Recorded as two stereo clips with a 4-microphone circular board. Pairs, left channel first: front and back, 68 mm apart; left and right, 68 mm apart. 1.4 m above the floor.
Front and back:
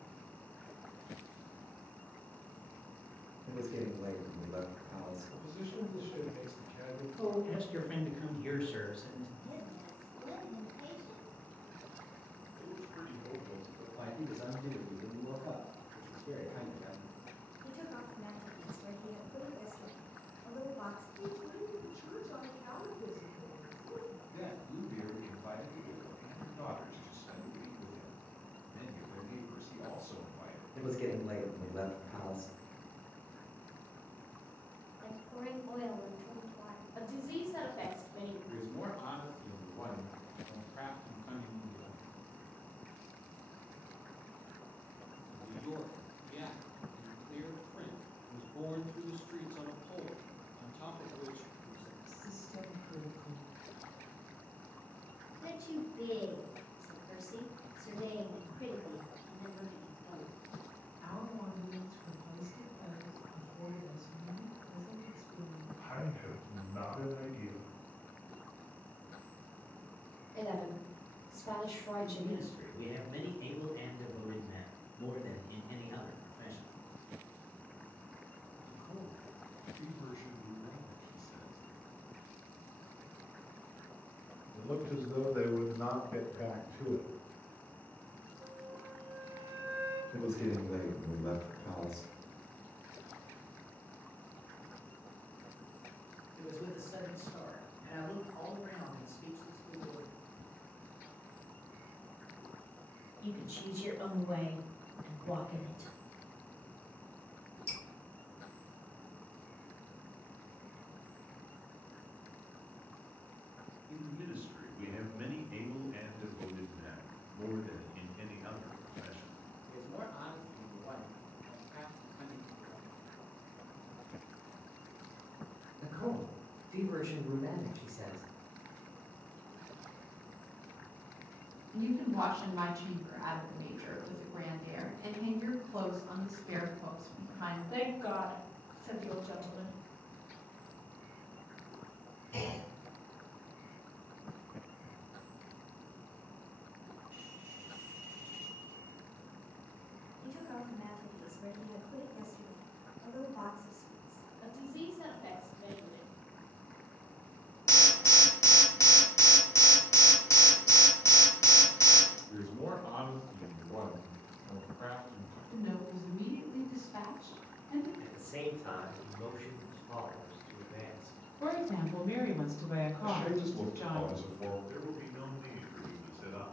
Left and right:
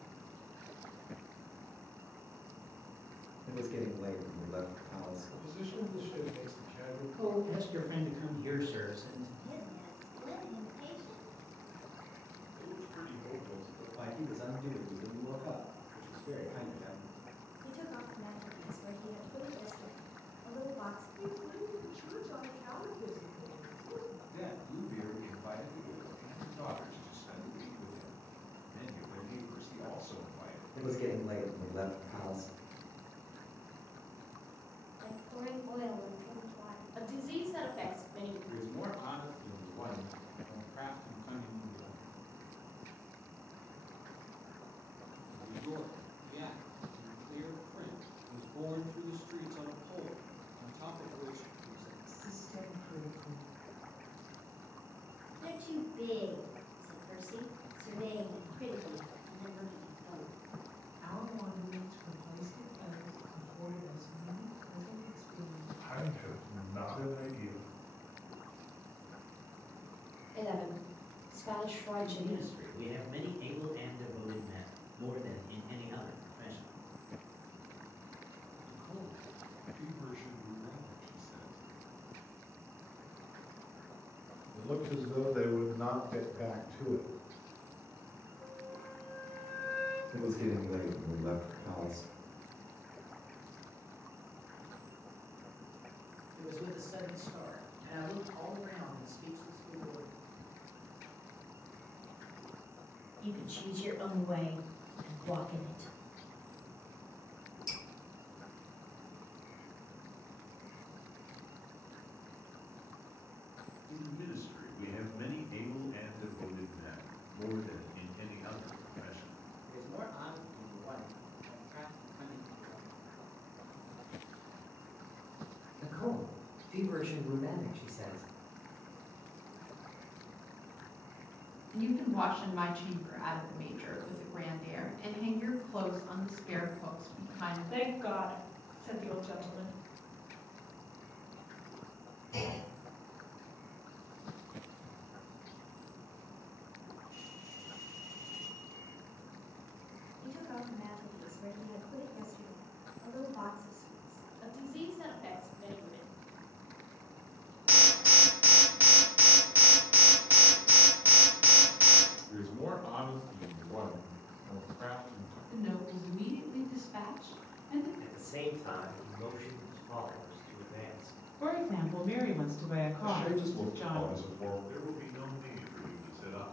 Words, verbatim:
It was getting late when we left Al's. The position of the ship makes the cabin. Oh, ask your friend to come here, sir. Since wait a minute. What invitation? It was pretty hopeful. Why, he was undue. He didn't look up, which was very kind of him. He took off the mantelpiece where he had put it yesterday. A little box. He played with the church on account of his importance. Then Bluebeard invited the widow and her daughters to spend a week with him. Many of their neighbors he also invited. It was getting late when we left Al's. Like pouring oil in troubled water. A disease that affects many. There is more honesty in the one, more craft and cunning in the other. In New York, Jack, in clear print, was born through the streets on a pole, on top of which was a system critical. They're too big, said Percy, surveying them critically and then looking at Philip. Al wandered from place to place, afforded us many pleasant experiences. I have not an idea. Eleven. Spanish Fried Chicken. In ministry, we have many able and devoted men, more than in any other profession. Nicole, fever should be managed, he says. It looked as though they would not get back to it. It was getting late when we left the palace. It was with the seventh star, and I looked all around in speechless bewilderment. You could choose your own way and walk in it. In ministry, we have many able and devoted men, more than in any other profession. There is more honesty in the one, more craft and cunning in the other. Nicole, feverish and rheumatic, she says. And you can wash in my chamber, added the major with a grand air, and hang your clothes on the spare hooks behind. Thank God, said the old gentleman. He took off the mantelpiece where he had put it yesterday, a little box of sweets. A disease that affects many women. There is more honesty in the one, more craft and cunning. The note was immediately dispatched, and at the same time he motioned his followers to advance. For example, Mary wants to buy a car. The John. There will be no need for you to sit up.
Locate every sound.
3.5 s a man speaking: 170° right, 0.7 m
5.3 s a man speaking: straight ahead, 1.3 m
7.2 s a man speaking: 75° right, 0.6 m
9.4 s a woman speaking: straight ahead, 1.4 m
12.6 s a man speaking: 125° left, 0.6 m
14.0 s a man speaking: 15° right, 1.2 m
17.6 s a woman speaking: 55° left, 0.6 m
21.2 s a woman speaking: 5° right, 0.6 m
24.3 s a man speaking: 45° left, 0.8 m
30.8 s a man speaking: 70° left, 0.8 m
35.0 s a woman speaking: 75° right, 0.7 m
37.0 s a woman speaking: 5° left, 1.0 m
38.5 s a man speaking: 60° left, 0.7 m
45.3 s a man speaking: 65° right, 0.5 m
52.1 s a woman speaking: 10° left, 1.3 m
55.4 s a woman speaking: 25° right, 1.1 m
61.0 s a woman speaking: 15° left, 1.1 m
65.8 s a man speaking: 40° left, 1.1 m
70.3 s a woman speaking: 20° left, 1.1 m
72.0 s a man speaking: 35° right, 0.8 m
78.7 s a man speaking: 10° right, 0.8 m
84.5 s a man speaking: 5° left, 1.3 m
88.4 s a flute: 170° right, 1.2 m
90.1 s a man speaking: 55° right, 0.9 m
96.4 s a man speaking: 50° right, 0.8 m
103.2 s a woman speaking: 25° left, 1.1 m
107.7 s dripping: 175° right, 1.0 m
113.9 s a man speaking: 115° left, 0.6 m
119.7 s a man speaking: 70° right, 0.9 m
125.8 s a man speaking: 170° right, 0.6 m
131.7 s a woman speaking: 160° left, 0.8 m
137.7 s a woman speaking: 15° left, 1.3 m
142.3 s a clunk: 55° left, 0.6 m
147.1 s a bell: 115° left, 0.7 m
150.2 s a woman speaking: 10° left, 1.3 m
154.4 s a woman speaking: straight ahead, 0.9 m
157.7 s an alarm: 30° right, 0.5 m
162.3 s a man speaking: straight ahead, 0.8 m
165.5 s a woman speaking: 15° left, 1.3 m
168.0 s a man speaking: 65° left, 1.0 m
171.4 s a woman speaking: 35° left, 0.5 m
173.0 s a man speaking: 100° left, 0.8 m
174.7 s a man speaking: 120° right, 0.5 m